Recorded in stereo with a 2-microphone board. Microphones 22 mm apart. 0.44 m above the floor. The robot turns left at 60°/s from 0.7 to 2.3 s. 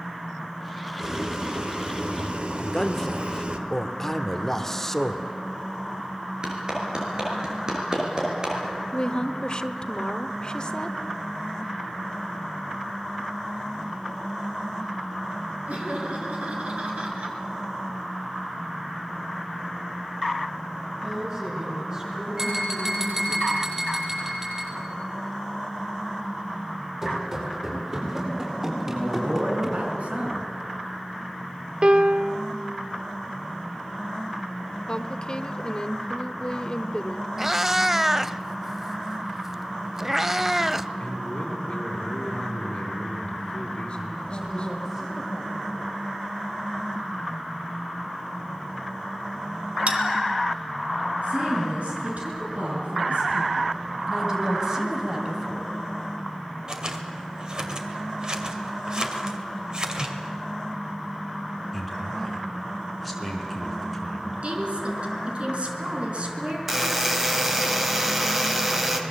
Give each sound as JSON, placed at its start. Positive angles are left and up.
{"t": 1.0, "sound": "boiling", "azimuth_deg": -25, "distance_m": 1.7}
{"t": 2.6, "sound": "a man speaking", "side_deg": 20, "distance_m": 1.4}
{"t": 6.4, "sound": "a clap", "side_deg": -35, "distance_m": 6.0}
{"t": 8.9, "sound": "a woman speaking", "side_deg": 45, "distance_m": 1.3}
{"t": 15.7, "sound": "laughter", "side_deg": -70, "distance_m": 6.5}
{"t": 21.0, "sound": "a woman speaking", "side_deg": -35, "distance_m": 9.5}
{"t": 22.4, "sound": "tapping", "side_deg": -25, "distance_m": 9.5}
{"t": 27.0, "sound": "running footsteps", "side_deg": -25, "distance_m": 8.5}
{"t": 28.9, "sound": "a man speaking", "side_deg": -65, "distance_m": 5.5}
{"t": 31.8, "sound": "a piano", "side_deg": -40, "distance_m": 0.6}
{"t": 34.9, "sound": "a woman speaking", "side_deg": 40, "distance_m": 1.1}
{"t": 37.4, "sound": "a cat meowing", "side_deg": -15, "distance_m": 0.6}
{"t": 41.0, "sound": "a man speaking", "side_deg": 40, "distance_m": 6.5}
{"t": 44.3, "sound": "a woman speaking", "side_deg": -10, "distance_m": 2.5}
{"t": 49.9, "sound": "a bell", "side_deg": -70, "distance_m": 3.0}
{"t": 51.2, "sound": "a woman speaking", "side_deg": -80, "distance_m": 5.5}
{"t": 54.1, "sound": "a woman speaking", "side_deg": -25, "distance_m": 3.0}
{"t": 56.7, "sound": "scissors", "side_deg": -30, "distance_m": 2.5}
{"t": 61.7, "sound": "a man speaking", "side_deg": 0, "distance_m": 5.0}
{"t": 64.4, "sound": "a woman speaking", "side_deg": -55, "distance_m": 4.5}
{"t": 66.7, "sound": "a buzzer", "side_deg": -10, "distance_m": 2.5}